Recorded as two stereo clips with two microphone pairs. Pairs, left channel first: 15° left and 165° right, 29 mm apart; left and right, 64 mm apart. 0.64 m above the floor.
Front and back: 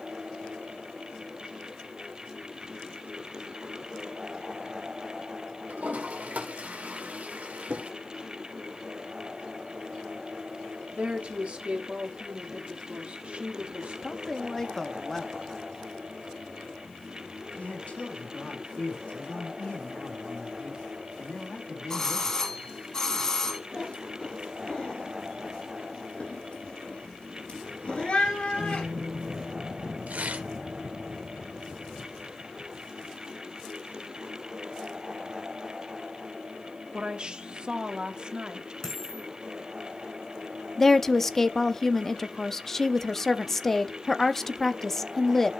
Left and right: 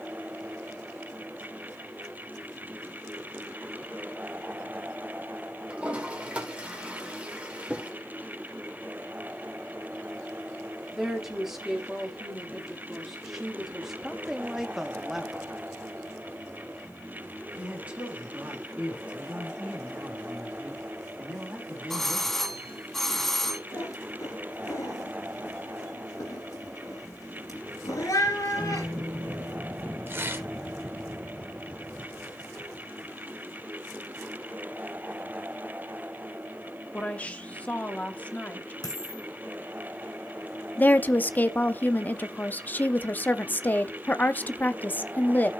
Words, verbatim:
There to escape all human intercourse, she with her stomping like a leopard. Until the God feels they're going to eat him out on the beach, and they'll have to do this. What I saw last night. There to escape all human intercourse, she with her servant stayed, her arts to practice, and lived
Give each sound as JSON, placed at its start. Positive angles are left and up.
{"t": 5.7, "sound": "a toilet flushing", "azimuth_deg": -155, "distance_m": 2.0}
{"t": 10.9, "sound": "a woman speaking", "azimuth_deg": -170, "distance_m": 1.5}
{"t": 14.0, "sound": "a woman speaking", "azimuth_deg": -15, "distance_m": 0.6}
{"t": 17.5, "sound": "a man speaking", "azimuth_deg": -20, "distance_m": 5.0}
{"t": 21.9, "sound": "a doorbell", "azimuth_deg": 15, "distance_m": 1.1}
{"t": 23.7, "sound": "a cat meowing", "azimuth_deg": 65, "distance_m": 3.0}
{"t": 28.6, "sound": "a guitar", "azimuth_deg": 160, "distance_m": 3.0}
{"t": 30.1, "sound": "tearing paper", "azimuth_deg": -140, "distance_m": 1.2}
{"t": 36.9, "sound": "a woman speaking", "azimuth_deg": 150, "distance_m": 1.3}
{"t": 38.8, "sound": "a dropped coin", "azimuth_deg": 85, "distance_m": 3.0}
{"t": 40.8, "sound": "a woman speaking", "azimuth_deg": 75, "distance_m": 0.6}